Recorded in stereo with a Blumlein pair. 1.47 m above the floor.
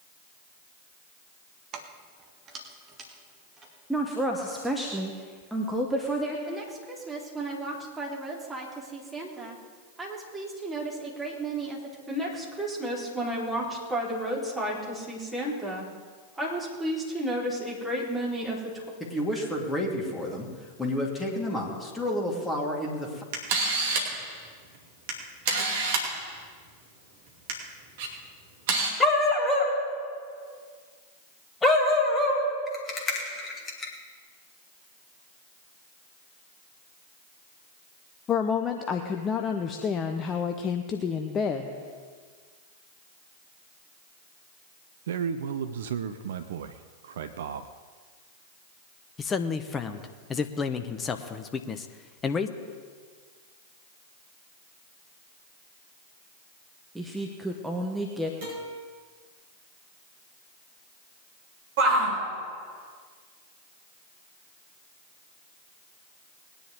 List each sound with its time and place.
1.7 s keys jangling: 35° right, 1.2 m; by 3.7 s 25° right, 3.5 m
3.9 s a woman speaking: straight ahead, 1.4 m
6.5 s a woman speaking: 15° right, 3 m
12.1 s a woman speaking: 10° right, 4 m
19.0 s a man speaking: 10° left, 3 m
23.3 s a camera shutter: 50° right, 2.5 m
29.0 s a dog barking: 10° left, 3.5 m
32.7 s a rattle: 20° left, 2.5 m
38.3 s a woman speaking: 25° left, 0.8 m
45.1 s a man speaking: 60° right, 0.6 m
49.2 s a man speaking: 20° left, 0.8 m
57.0 s a woman speaking: 5° right, 1.3 m
58.4 s a guitar: 50° right, 6 m
61.8 s a shout: 50° right, 6.5 m